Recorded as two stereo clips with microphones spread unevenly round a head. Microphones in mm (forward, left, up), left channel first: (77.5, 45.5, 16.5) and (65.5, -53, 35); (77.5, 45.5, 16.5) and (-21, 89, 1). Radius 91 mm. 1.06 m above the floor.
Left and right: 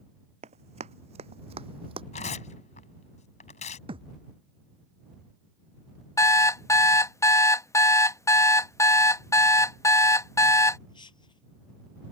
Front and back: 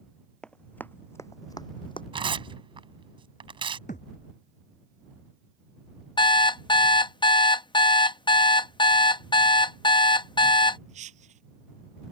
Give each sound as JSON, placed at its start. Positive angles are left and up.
{"t": 0.4, "sound": "running footsteps", "azimuth_deg": -105}
{"t": 2.1, "sound": "tearing paper", "azimuth_deg": 115}
{"t": 3.9, "sound": "a thud", "azimuth_deg": -70}
{"t": 6.2, "sound": "an alarm clock", "azimuth_deg": 20}
{"t": 10.9, "sound": "a whoosh", "azimuth_deg": 150}